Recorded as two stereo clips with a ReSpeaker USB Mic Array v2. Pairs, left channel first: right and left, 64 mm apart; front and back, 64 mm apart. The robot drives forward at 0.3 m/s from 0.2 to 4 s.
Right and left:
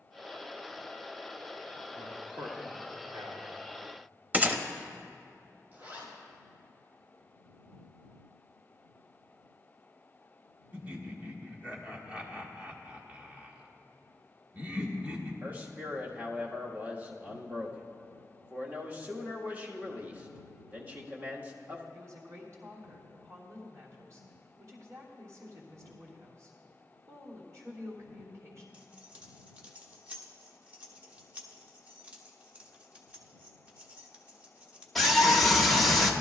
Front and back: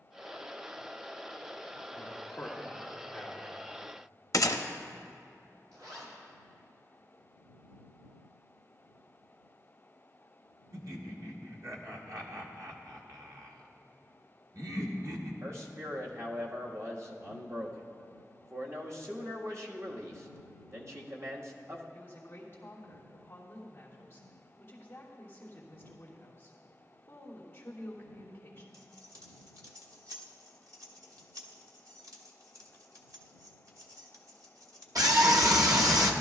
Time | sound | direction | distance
1.9 | a man speaking | 80° left | 2.5 m
4.3 | a gunshot | 25° left | 0.7 m
5.7 | a zipper | 155° left | 3 m
10.7 | laughter | 160° left | 1.5 m
15.4 | a man speaking | 150° left | 1.4 m
21.9 | a woman speaking | 55° left | 2.5 m
28.7 | keys jangling | 160° left | 1.1 m
35.0 | a scream | straight behind | 1.3 m